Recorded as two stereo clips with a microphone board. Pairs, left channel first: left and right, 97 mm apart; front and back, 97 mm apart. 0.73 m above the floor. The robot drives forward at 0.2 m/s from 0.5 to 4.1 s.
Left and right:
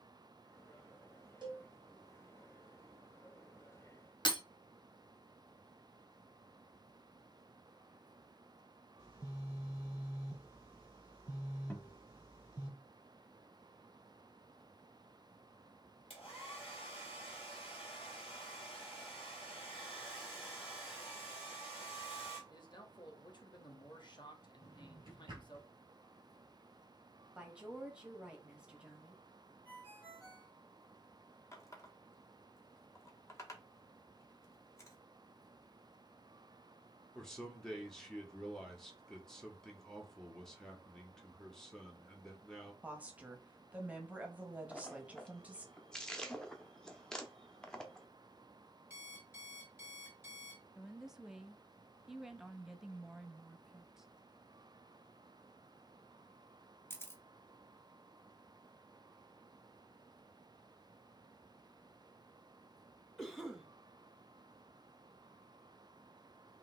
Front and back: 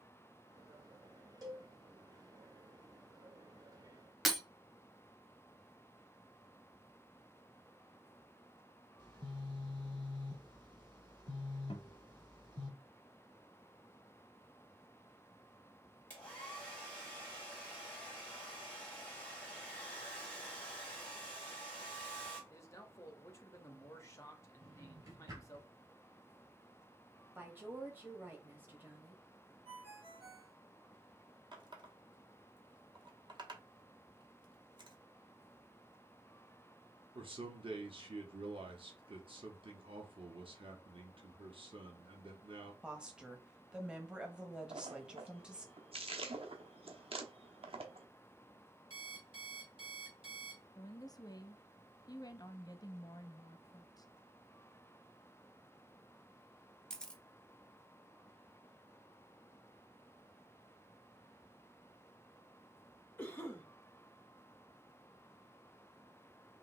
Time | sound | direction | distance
1.4 | a cowbell | 130° right | 1.6 m
4.2 | breaking glass | 95° left | 0.8 m
9.0 | a phone buzzing | 145° left | 1.4 m
11.7 | a guitar | 20° left | 0.6 m
16.1 | a hair dryer | 80° left | 1.8 m
22.5 | a man speaking | 55° left | 0.9 m
24.6 | a drawer | 135° right | 2 m
27.4 | a woman speaking | 150° right | 1.0 m
29.6 | a ringtone | 165° right | 2 m
31.5 | a running tap | 145° left | 1.0 m
37.1 | a man speaking | 175° left | 1.0 m
42.8 | a woman speaking | 120° right | 0.8 m
44.7 | a splash | 175° left | 0.8 m
48.9 | an alarm clock | 155° right | 3 m
50.8 | a woman speaking | 5° right | 0.5 m
56.9 | a camera shutter | 70° left | 0.8 m
63.2 | a cough | 5° left | 1.0 m